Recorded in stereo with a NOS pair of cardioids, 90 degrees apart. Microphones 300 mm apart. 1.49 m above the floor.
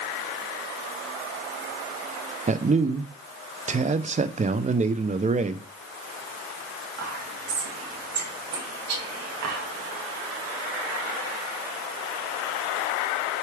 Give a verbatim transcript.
At noon, Tad sat down and ate another egg.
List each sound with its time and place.
2.5 s a man speaking: 25° right, 0.7 m
7.0 s whispering: 60° right, 2.5 m